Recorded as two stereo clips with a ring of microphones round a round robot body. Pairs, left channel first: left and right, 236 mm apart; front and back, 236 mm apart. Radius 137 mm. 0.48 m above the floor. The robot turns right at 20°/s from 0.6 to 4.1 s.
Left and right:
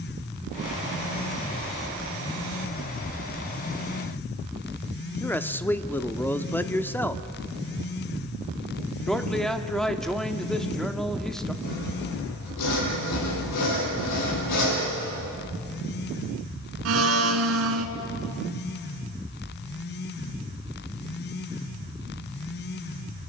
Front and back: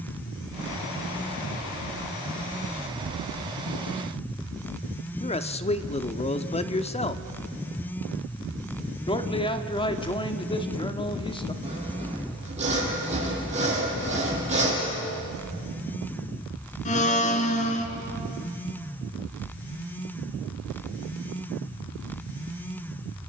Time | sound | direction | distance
5.2 | a man speaking | 20° left | 0.9 m
9.1 | a man speaking | 5° left | 1.3 m
11.6 | sawing | 120° left | 7.5 m
16.9 | a blender | 65° right | 1.2 m